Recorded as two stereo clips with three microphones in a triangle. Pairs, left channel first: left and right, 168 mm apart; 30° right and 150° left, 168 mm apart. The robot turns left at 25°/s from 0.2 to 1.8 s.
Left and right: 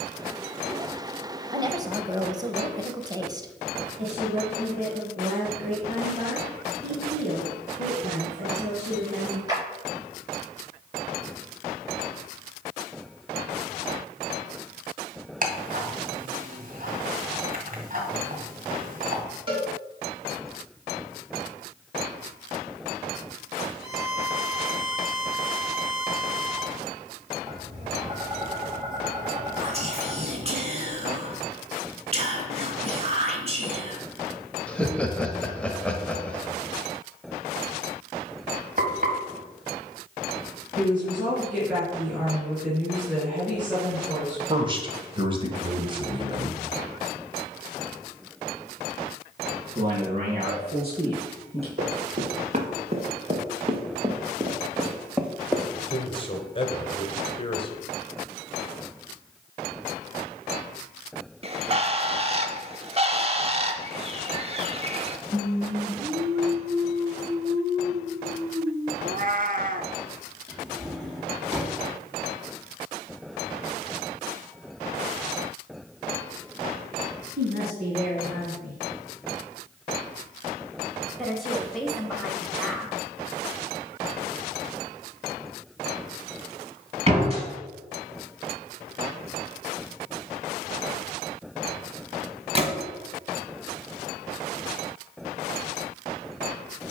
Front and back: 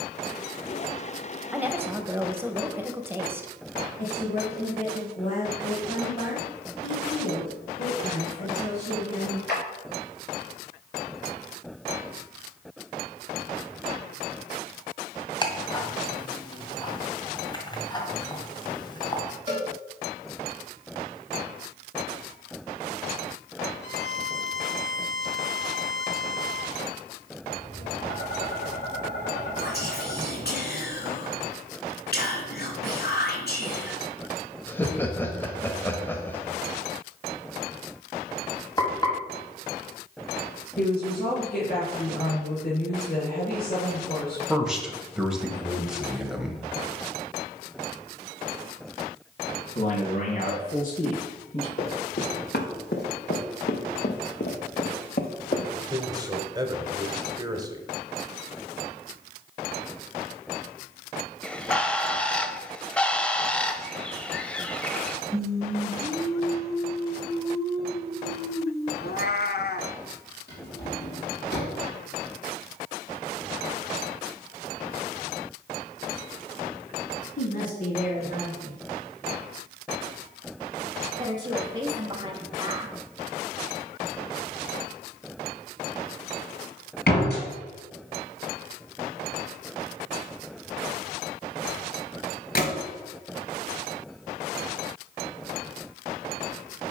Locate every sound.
1.5 s a woman speaking: 135° right, 1.1 m; by 3.5 s 140° right, 1.1 m
4.0 s a woman speaking: 50° right, 1.7 m
9.5 s a clap: 20° right, 4 m
15.4 s ticking: 90° right, 1.8 m
19.5 s a cowbell: 150° right, 3 m
23.8 s a violin: 30° right, 4.5 m
27.5 s tapping: 30° right, 4 m
29.6 s whispering: 40° right, 3 m
34.7 s laughter: 20° left, 0.9 m
38.8 s frying: 90° right, 2 m
40.8 s a woman speaking: 10° right, 4.5 m
44.5 s a man speaking: 125° right, 1.4 m
49.8 s a man speaking: 45° right, 2.5 m
51.8 s running footsteps: 45° right, 3 m; by 55.7 s 5° left, 1.3 m
55.8 s a man speaking: 105° left, 1.2 m
61.4 s a bird: 110° right, 0.7 m
65.3 s singing: 140° right, 2.5 m
69.0 s a cat meowing: 50° right, 0.6 m
70.5 s a drawer: 25° right, 4.5 m
77.4 s a woman speaking: 50° right, 2.5 m
81.2 s a woman speaking: straight behind, 1.4 m
87.1 s a door slam: 35° right, 4.5 m
92.5 s a gunshot: 40° right, 1.6 m